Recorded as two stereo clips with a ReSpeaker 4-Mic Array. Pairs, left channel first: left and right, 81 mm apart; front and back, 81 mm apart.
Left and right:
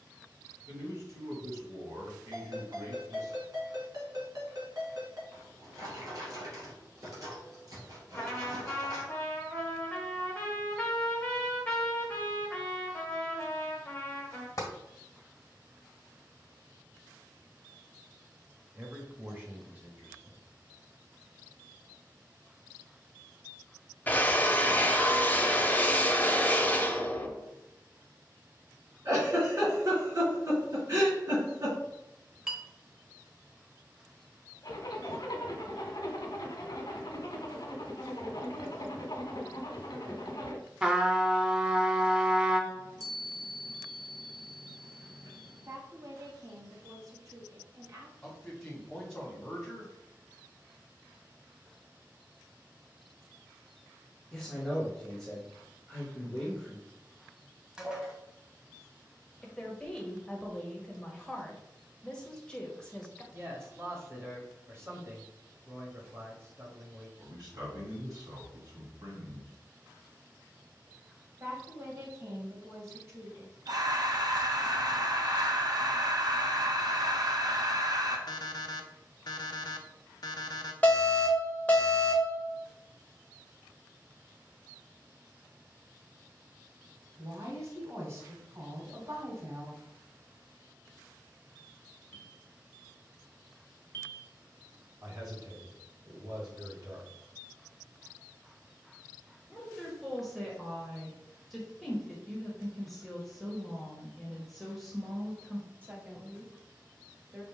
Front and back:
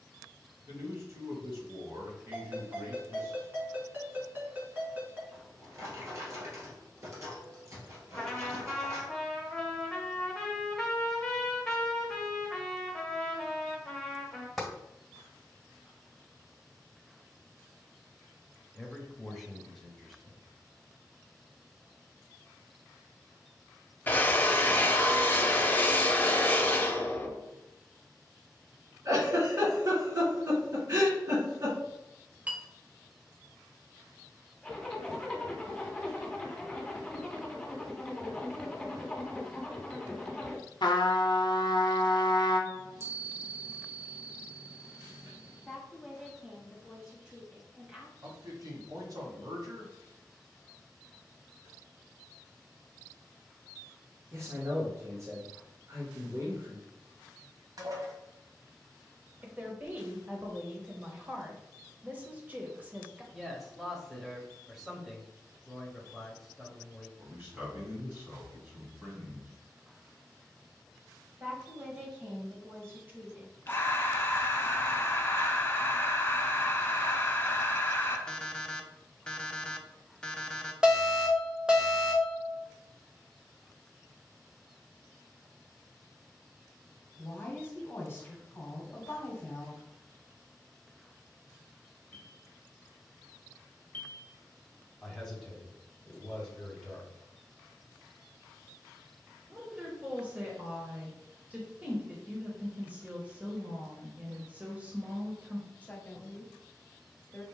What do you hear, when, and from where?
0.7 s a man speaking: 135° right, 2.5 m
2.3 s a ringtone: 115° right, 1.6 m
5.3 s a drawer: 130° right, 2 m
8.1 s a trumpet: 70° left, 1.3 m
14.6 s tapping: 90° left, 1.7 m
18.8 s a man speaking: 90° right, 1.0 m
24.1 s a drill: 45° left, 0.6 m
29.1 s a giggle: 135° right, 2.5 m
32.5 s a clink: 160° right, 0.8 m
34.6 s a zipper: 80° left, 1.3 m
40.8 s a trumpet: 15° right, 0.6 m
42.7 s a chime: 130° right, 1.9 m
45.7 s a woman speaking: 100° right, 1.7 m
48.2 s a man speaking: 170° left, 1.7 m
54.3 s a man speaking: 170° left, 1.3 m
57.8 s dishes clattering: 165° right, 1.1 m
59.4 s a woman speaking: 155° left, 1.0 m
63.3 s a man speaking: 95° right, 1.3 m
67.2 s a man speaking: 120° right, 2 m
71.4 s a woman speaking: 125° right, 1.8 m
73.7 s breathing: 60° right, 0.7 m
78.3 s an alarm clock: 80° left, 0.5 m
80.8 s an alarm: 125° left, 1.1 m
87.2 s a woman speaking: 55° right, 1.9 m
92.1 s a bell: 50° left, 1.1 m
95.0 s a man speaking: 85° right, 1.8 m
99.5 s a woman speaking: straight behind, 1.0 m
105.8 s a woman speaking: 55° right, 1.0 m